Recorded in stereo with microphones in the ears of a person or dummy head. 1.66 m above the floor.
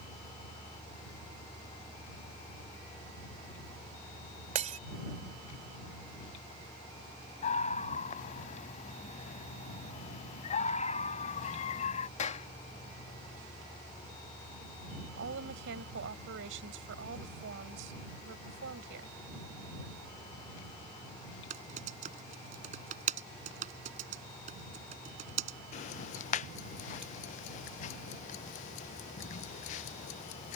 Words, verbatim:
All the mechanical operations for all the forms were performed here.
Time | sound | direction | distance
4.5 | breaking glass | 35° right (ahead or behind) | ?
7.4 | a scream | 35° left (ahead or behind) | ?
12.2 | a clap | 40° left (ahead or behind) | ?
15.2 | a woman speaking | 70° right (ahead or behind) | ?
21.5 | typing on a keyboard | 45° right (ahead or behind) | ?
25.7 | ticking | 45° left (ahead or behind) | ?